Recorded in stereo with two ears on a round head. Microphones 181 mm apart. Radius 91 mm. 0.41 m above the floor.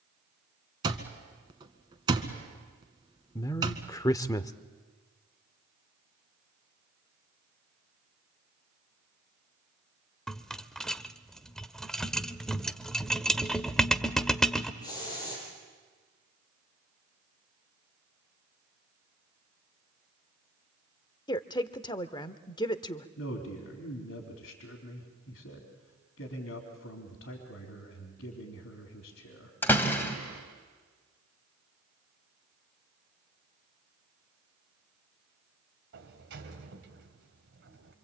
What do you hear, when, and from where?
0.8 s an alarm clock: 20° right (ahead or behind), 1.8 m
3.4 s a man speaking: 15° left (ahead or behind), 0.7 m
10.3 s a rattle: 5° left (ahead or behind), 0.7 m
14.8 s a hiss: 20° left (ahead or behind), 9.5 m
21.3 s a woman speaking: 20° left (ahead or behind), 0.8 m
23.2 s a man speaking: 55° left (ahead or behind), 3.5 m
29.6 s a door slam: 10° left (ahead or behind), 2 m
35.9 s a sliding door: 65° right (ahead or behind), 2.5 m